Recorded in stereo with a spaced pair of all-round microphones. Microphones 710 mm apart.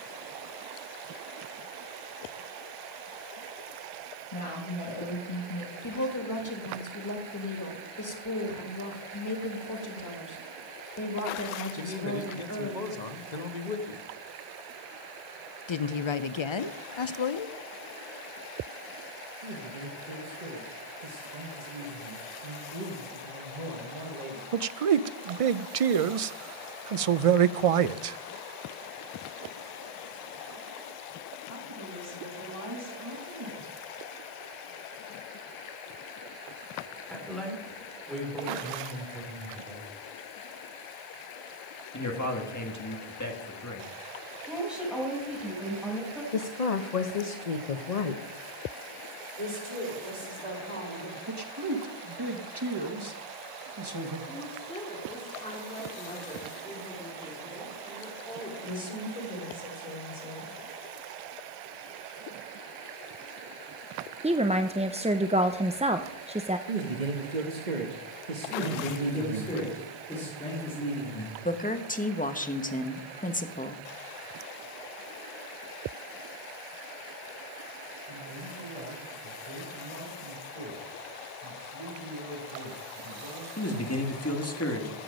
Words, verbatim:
Now, behold, the wretched ones who left the needle, the spoil and wrought, and made them fortune tellers. They wrought their magic spells of the earth. Cannot be wicked. Didn't he write again? Asked William. Such great big tears, and so very quiet. Your father came to you to beg for drink. Why should only be given on the purpose? The scarf was the streak of white. This too, this is their home. Which great big tears. And so very He reminds me of Sir Dugald himself, she said. He was beginning to feel discouraged. His strength is beginning to feel discouraged. His strength is leaving him. Booker T. Washington, Principal. He was beginning to feel discouraged.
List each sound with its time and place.
4.3 s a woman speaking: 45° left (ahead or behind), 2.0 m
5.8 s a woman speaking: 25° left (ahead or behind), 1.5 m
11.8 s a man speaking: 70° left (ahead or behind), 1.3 m
15.7 s a woman speaking: 45° left (ahead or behind), 0.6 m
19.4 s a man speaking: 65° right (ahead or behind), 1.8 m
24.5 s a man speaking: 55° right (ahead or behind), 0.5 m
31.5 s a woman speaking: 45° right (ahead or behind), 7 m
37.1 s a woman speaking: centre (ahead or behind), 4.5 m
41.9 s a man speaking: 25° left (ahead or behind), 1.8 m
44.4 s a woman speaking: centre (ahead or behind), 5.5 m
46.3 s a woman speaking: 60° left (ahead or behind), 0.9 m
49.4 s a woman speaking: 80° right, 4.5 m
51.3 s a man speaking: 35° right (ahead or behind), 1.4 m
54.3 s a woman speaking: 10° left (ahead or behind), 2 m
58.6 s a woman speaking: 80° left, 4 m
64.2 s a woman speaking: 10° right (ahead or behind), 0.5 m
66.7 s a man speaking: 80° right, 1.2 m
68.5 s a man speaking: 10° left (ahead or behind), 4 m
71.5 s a woman speaking: 10° left (ahead or behind), 1.0 m
78.1 s a man speaking: 60° right (ahead or behind), 5 m
83.6 s a man speaking: 20° left (ahead or behind), 1.7 m